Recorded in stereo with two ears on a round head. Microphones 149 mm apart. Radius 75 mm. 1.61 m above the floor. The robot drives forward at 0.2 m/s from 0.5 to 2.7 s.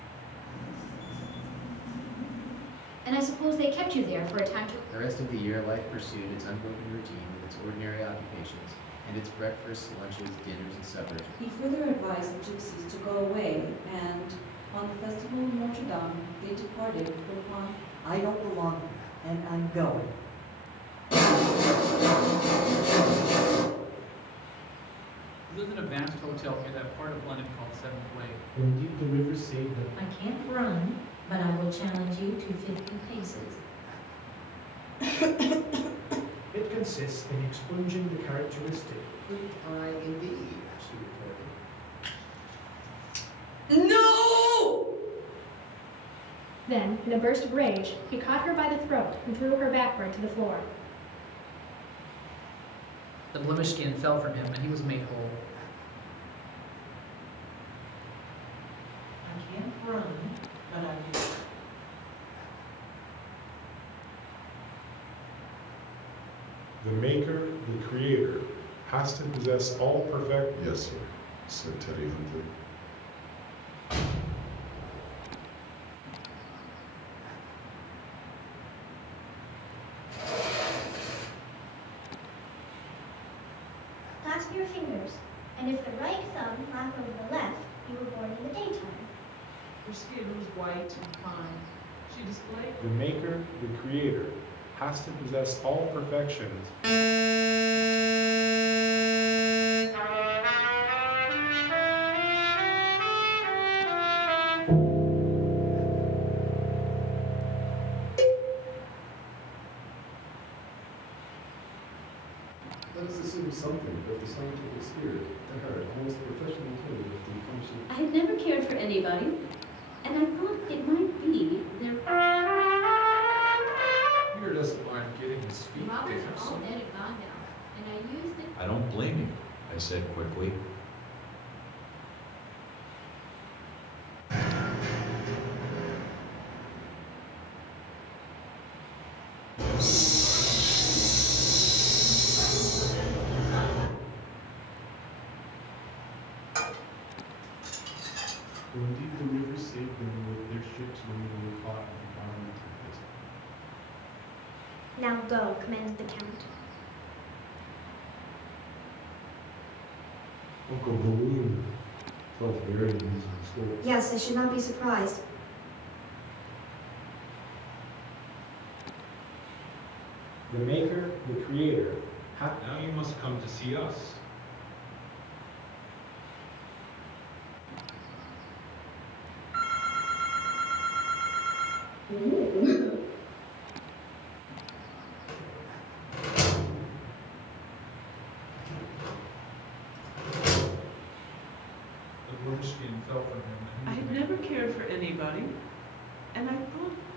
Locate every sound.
3.0 s a woman speaking: 80° right, 1.1 m
4.9 s a man speaking: 75° left (ahead or behind), 0.8 m
11.4 s a woman speaking: 45° right (ahead or behind), 1.1 m
18.0 s a man speaking: 15° right (ahead or behind), 0.8 m
21.1 s sawing: 30° left (ahead or behind), 1.0 m
25.5 s a man speaking: centre (ahead or behind), 0.8 m
28.6 s a man speaking: 40° right (ahead or behind), 1.6 m
30.0 s a woman speaking: 20° left (ahead or behind), 1.0 m
35.0 s a cough: 10° left (ahead or behind), 0.7 m
36.5 s a man speaking: 15° right (ahead or behind), 1.4 m
39.2 s a man speaking: 50° right (ahead or behind), 1.7 m
42.0 s tearing paper: 10° left (ahead or behind), 1.0 m
43.7 s a shout: 75° right (ahead or behind), 1.8 m
46.7 s a woman speaking: 75° right (ahead or behind), 1.2 m
53.3 s a man speaking: 80° right, 0.6 m
59.2 s a woman speaking: 30° right (ahead or behind), 1.6 m
61.1 s a gunshot: 55° right (ahead or behind), 1.8 m
66.8 s a man speaking: 70° right (ahead or behind), 0.7 m
70.5 s a man speaking: 65° right (ahead or behind), 0.6 m
73.9 s an explosion: 5° left (ahead or behind), 1.6 m
80.1 s a sliding door: 20° left (ahead or behind), 1.3 m
84.2 s a woman speaking: 5° right (ahead or behind), 1.5 m
89.8 s a woman speaking: 20° right (ahead or behind), 1.4 m
92.8 s a man speaking: 10° right (ahead or behind), 0.6 m
96.8 s a buzzer: 5° right (ahead or behind), 0.8 m
99.9 s a trumpet: 50° right (ahead or behind), 0.7 m
104.7 s a piano: 45° right (ahead or behind), 1.4 m
108.2 s a cowbell: 20° left (ahead or behind), 0.6 m
112.9 s a man speaking: 70° right (ahead or behind), 1.8 m
117.9 s a woman speaking: 30° left (ahead or behind), 0.9 m
122.1 s a trumpet: 20° right (ahead or behind), 1.9 m
124.3 s a man speaking: 65° right (ahead or behind), 1.0 m
125.8 s a woman speaking: 25° right (ahead or behind), 0.9 m
128.6 s a man speaking: 30° left (ahead or behind), 0.5 m
134.3 s knocking: 70° right (ahead or behind), 0.7 m
139.6 s a hiss: 15° left (ahead or behind), 1.4 m
146.6 s dishes clattering: 70° right (ahead or behind), 1.8 m
148.7 s a man speaking: centre (ahead or behind), 1.0 m
155.0 s a woman speaking: 55° right (ahead or behind), 0.5 m
160.7 s a man speaking: 55° right (ahead or behind), 0.5 m
163.8 s a woman speaking: 15° right (ahead or behind), 1.5 m
170.5 s a man speaking: 80° right, 1.9 m
172.6 s a man speaking: 70° right (ahead or behind), 1.5 m
179.5 s a phone ringing: 70° right (ahead or behind), 2.0 m
182.1 s laughter: 60° left (ahead or behind), 0.8 m
185.3 s a rattle: 50° left (ahead or behind), 0.8 m
192.3 s a man speaking: 80° right, 1.9 m
193.9 s a woman speaking: 55° right (ahead or behind), 0.5 m